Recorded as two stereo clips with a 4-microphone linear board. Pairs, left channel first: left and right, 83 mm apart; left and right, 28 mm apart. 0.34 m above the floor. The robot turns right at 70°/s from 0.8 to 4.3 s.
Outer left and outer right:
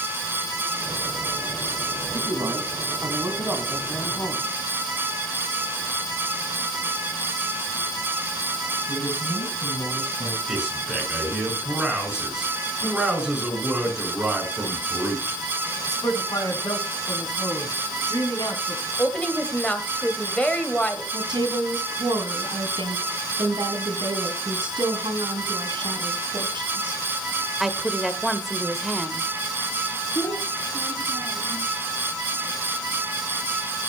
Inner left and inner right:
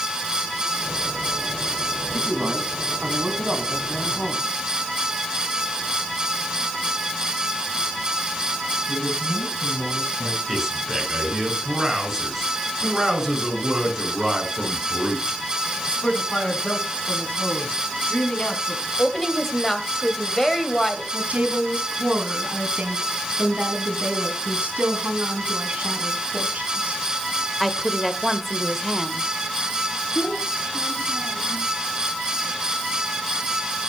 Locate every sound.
2.1 s a man speaking: 125° right, 2.5 m; by 4.5 s 25° left, 2.5 m
8.9 s a man speaking: 75° left (ahead or behind), 5.5 m
10.5 s a man speaking: 10° right (ahead or behind), 5 m
15.9 s a man speaking: 50° left (ahead or behind), 3.5 m
19.0 s a woman speaking: 15° left (ahead or behind), 1.4 m
21.1 s a woman speaking: 70° right (ahead or behind), 2.5 m
27.6 s a woman speaking: 5° right (ahead or behind), 0.8 m
30.1 s a child speaking: 20° left (ahead or behind), 3.5 m